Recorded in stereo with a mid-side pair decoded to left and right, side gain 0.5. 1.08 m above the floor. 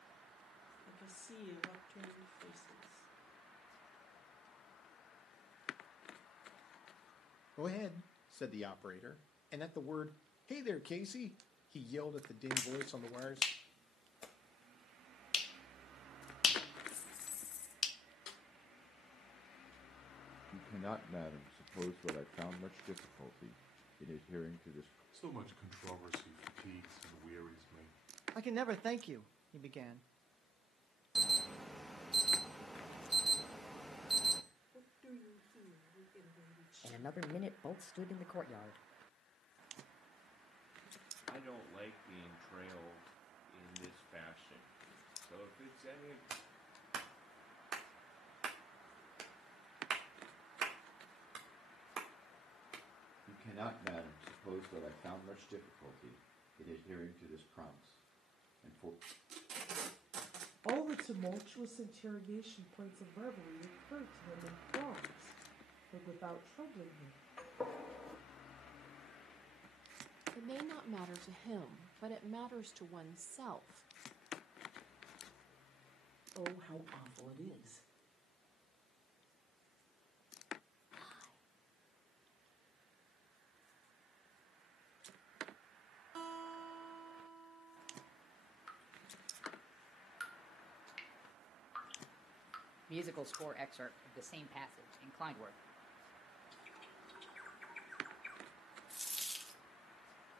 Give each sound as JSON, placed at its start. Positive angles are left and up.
{"t": 0.9, "sound": "a woman speaking", "azimuth_deg": 35, "distance_m": 3.0}
{"t": 7.6, "sound": "a man speaking", "azimuth_deg": 45, "distance_m": 1.0}
{"t": 12.6, "sound": "a finger snap", "azimuth_deg": 45, "distance_m": 1.3}
{"t": 16.9, "sound": "keys jangling", "azimuth_deg": 65, "distance_m": 1.0}
{"t": 18.3, "sound": "a snare drum", "azimuth_deg": 70, "distance_m": 1.7}
{"t": 20.5, "sound": "a man speaking", "azimuth_deg": 20, "distance_m": 0.7}
{"t": 25.1, "sound": "a man speaking", "azimuth_deg": -40, "distance_m": 2.5}
{"t": 28.4, "sound": "a man speaking", "azimuth_deg": -50, "distance_m": 0.8}
{"t": 31.1, "sound": "an alarm", "azimuth_deg": -10, "distance_m": 1.5}
{"t": 34.7, "sound": "a woman speaking", "azimuth_deg": 10, "distance_m": 3.0}
{"t": 36.8, "sound": "a man speaking", "azimuth_deg": 45, "distance_m": 1.0}
{"t": 41.3, "sound": "a man speaking", "azimuth_deg": -20, "distance_m": 1.8}
{"t": 46.3, "sound": "a clap", "azimuth_deg": -55, "distance_m": 2.5}
{"t": 53.3, "sound": "a man speaking", "azimuth_deg": -25, "distance_m": 3.0}
{"t": 59.0, "sound": "tape being pulled", "azimuth_deg": -60, "distance_m": 1.9}
{"t": 60.6, "sound": "a woman speaking", "azimuth_deg": -40, "distance_m": 1.7}
{"t": 67.4, "sound": "a gunshot", "azimuth_deg": 15, "distance_m": 3.0}
{"t": 70.3, "sound": "a woman speaking", "azimuth_deg": -40, "distance_m": 0.9}
{"t": 76.3, "sound": "a woman speaking", "azimuth_deg": -35, "distance_m": 4.0}
{"t": 80.9, "sound": "whispering", "azimuth_deg": 5, "distance_m": 0.8}
{"t": 86.2, "sound": "a guitar", "azimuth_deg": -55, "distance_m": 2.0}
{"t": 88.7, "sound": "dripping", "azimuth_deg": -10, "distance_m": 1.9}
{"t": 92.9, "sound": "a woman speaking", "azimuth_deg": -15, "distance_m": 1.2}
{"t": 96.5, "sound": "a bird", "azimuth_deg": 5, "distance_m": 3.0}
{"t": 98.9, "sound": "a dropped coin", "azimuth_deg": 0, "distance_m": 1.1}